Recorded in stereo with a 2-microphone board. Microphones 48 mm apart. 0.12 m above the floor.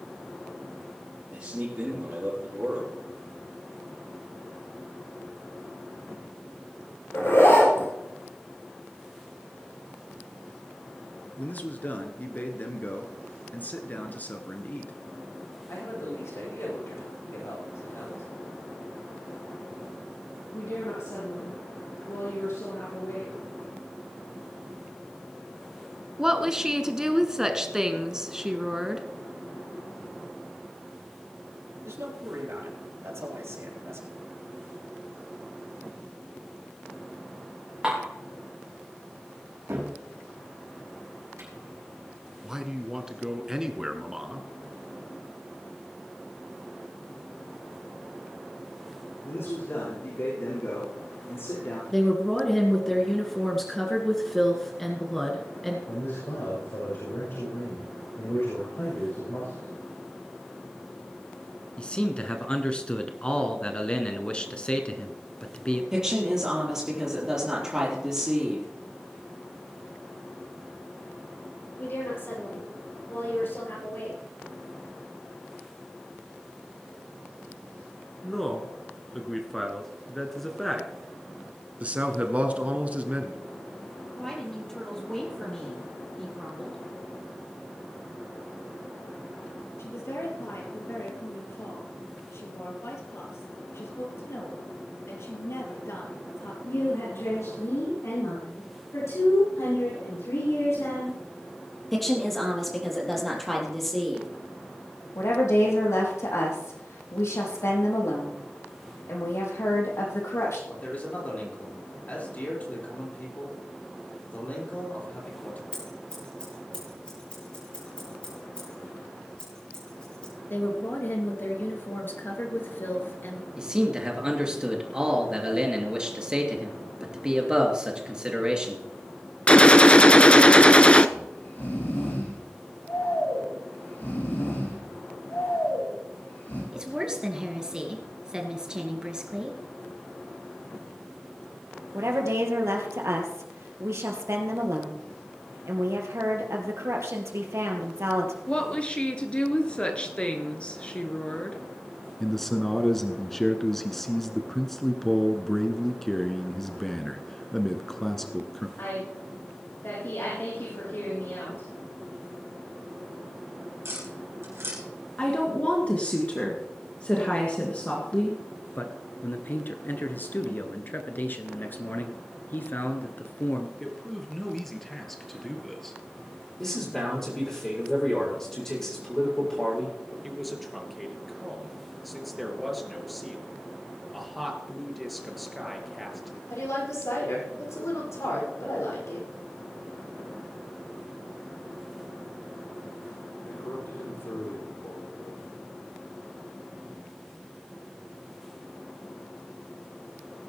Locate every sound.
1.3 s a man speaking: 20° right (ahead or behind), 6.5 m
7.1 s a zipper: 60° left (ahead or behind), 5.5 m
11.4 s a man speaking: 35° left (ahead or behind), 1.6 m
15.7 s a man speaking: 65° left (ahead or behind), 7.5 m
20.5 s a woman speaking: 70° left (ahead or behind), 4 m
26.2 s a woman speaking: 10° right (ahead or behind), 1.1 m
31.9 s a man speaking: 65° right (ahead or behind), 3.5 m
37.8 s dishes clattering: 20° right (ahead or behind), 5.5 m
39.7 s a cupboard door: 75° right (ahead or behind), 5.5 m
42.4 s a man speaking: 10° right (ahead or behind), 1.2 m
49.2 s a man speaking: 55° left (ahead or behind), 6.5 m
51.9 s a woman speaking: 5° left (ahead or behind), 1.8 m
55.9 s a man speaking: 60° left (ahead or behind), 6.5 m
61.8 s a man speaking: 20° left (ahead or behind), 1.2 m
65.9 s a woman speaking: 10° right (ahead or behind), 3.5 m
71.8 s a woman speaking: 50° left (ahead or behind), 8 m
78.2 s a man speaking: 5° left (ahead or behind), 1.3 m
81.8 s a man speaking: 30° right (ahead or behind), 1.2 m
84.2 s a woman speaking: 10° left (ahead or behind), 4 m
89.8 s a woman speaking: 65° left (ahead or behind), 3 m
96.6 s a woman speaking: 80° left, 7.5 m
101.9 s a woman speaking: 5° left (ahead or behind), 3.5 m
105.2 s a woman speaking: 75° left (ahead or behind), 4.5 m
110.7 s a man speaking: 35° left (ahead or behind), 4.5 m
115.7 s scissors: 20° left (ahead or behind), 5.5 m
120.5 s a woman speaking: 45° left (ahead or behind), 2.5 m
123.6 s a man speaking: 15° right (ahead or behind), 2.5 m
129.5 s a gunshot: 25° left (ahead or behind), 0.5 m
131.1 s snoring: 50° left (ahead or behind), 6 m
136.7 s a woman speaking: 15° right (ahead or behind), 2 m
141.9 s a woman speaking: 65° right (ahead or behind), 2.5 m
148.5 s a woman speaking: 25° left (ahead or behind), 1.6 m
152.2 s a man speaking: 5° left (ahead or behind), 1.1 m
158.8 s a woman speaking: 55° left (ahead or behind), 7 m
163.8 s tapping: 60° right (ahead or behind), 4.5 m
165.2 s a woman speaking: 30° left (ahead or behind), 2.0 m
168.8 s a man speaking: 40° left (ahead or behind), 1.5 m
173.8 s a man speaking: 5° left (ahead or behind), 2 m
176.6 s a man speaking: 10° left (ahead or behind), 6 m
180.2 s a man speaking: centre (ahead or behind), 2.5 m
186.5 s a woman speaking: 75° left (ahead or behind), 6.5 m
193.4 s a man speaking: 55° left (ahead or behind), 8 m